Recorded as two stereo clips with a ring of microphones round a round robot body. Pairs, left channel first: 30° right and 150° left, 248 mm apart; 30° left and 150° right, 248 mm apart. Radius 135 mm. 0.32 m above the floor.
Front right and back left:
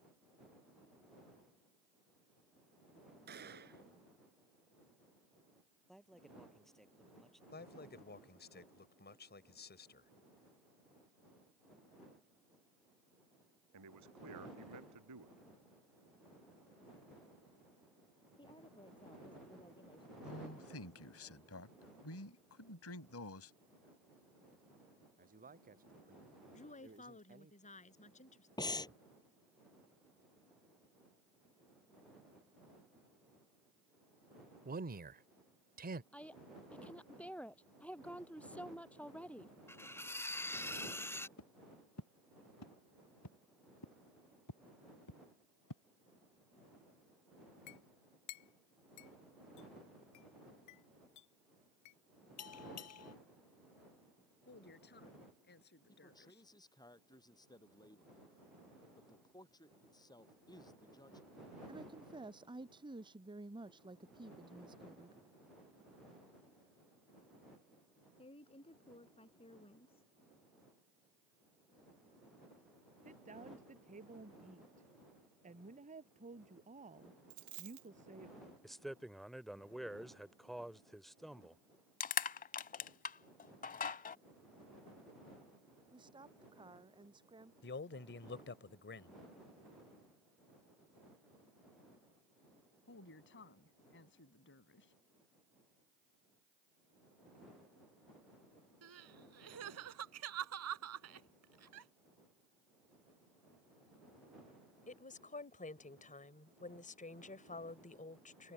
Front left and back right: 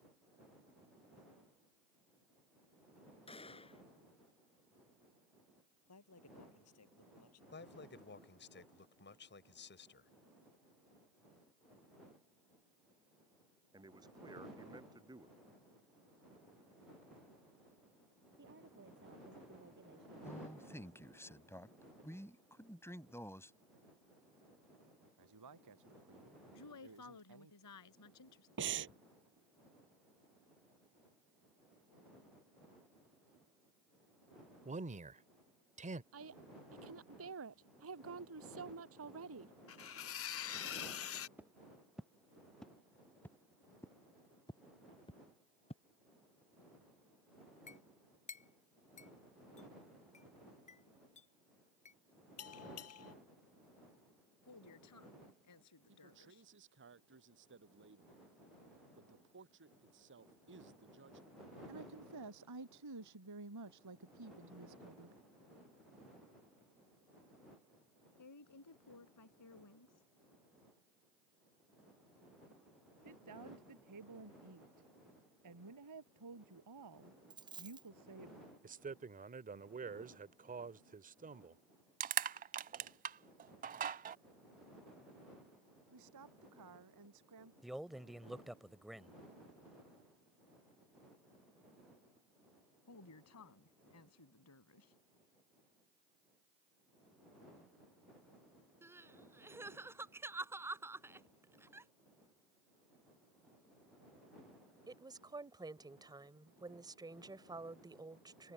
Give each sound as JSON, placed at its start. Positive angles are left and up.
{"t": 3.3, "sound": "a gunshot", "azimuth_deg": 100}
{"t": 5.9, "sound": "a man speaking", "azimuth_deg": 60}
{"t": 7.5, "sound": "a man speaking", "azimuth_deg": 5}
{"t": 13.7, "sound": "a man speaking", "azimuth_deg": 135}
{"t": 18.4, "sound": "a woman speaking", "azimuth_deg": -100}
{"t": 20.2, "sound": "a man speaking", "azimuth_deg": -50}
{"t": 25.2, "sound": "a man speaking", "azimuth_deg": -150}
{"t": 26.5, "sound": "a woman speaking", "azimuth_deg": 30}
{"t": 28.6, "sound": "breathing", "azimuth_deg": -105}
{"t": 34.6, "sound": "a man speaking", "azimuth_deg": 170}
{"t": 36.1, "sound": "a woman speaking", "azimuth_deg": -115}
{"t": 39.7, "sound": "cutlery clinking", "azimuth_deg": 50}
{"t": 41.4, "sound": "footsteps", "azimuth_deg": -65}
{"t": 47.7, "sound": "a clink", "azimuth_deg": -35}
{"t": 52.4, "sound": "a bell", "azimuth_deg": 0}
{"t": 54.5, "sound": "a woman speaking", "azimuth_deg": 20}
{"t": 55.9, "sound": "a man speaking", "azimuth_deg": -105}
{"t": 61.7, "sound": "a woman speaking", "azimuth_deg": -135}
{"t": 68.2, "sound": "a woman speaking", "azimuth_deg": 40}
{"t": 73.0, "sound": "a woman speaking", "azimuth_deg": -150}
{"t": 77.3, "sound": "a dropped coin", "azimuth_deg": 135}
{"t": 78.6, "sound": "a man speaking", "azimuth_deg": -120}
{"t": 82.0, "sound": "crushing", "azimuth_deg": -90}
{"t": 85.9, "sound": "a woman speaking", "azimuth_deg": -135}
{"t": 87.6, "sound": "a man speaking", "azimuth_deg": -60}
{"t": 92.9, "sound": "a woman speaking", "azimuth_deg": 10}
{"t": 98.8, "sound": "crying", "azimuth_deg": 130}
{"t": 104.9, "sound": "a woman speaking", "azimuth_deg": -80}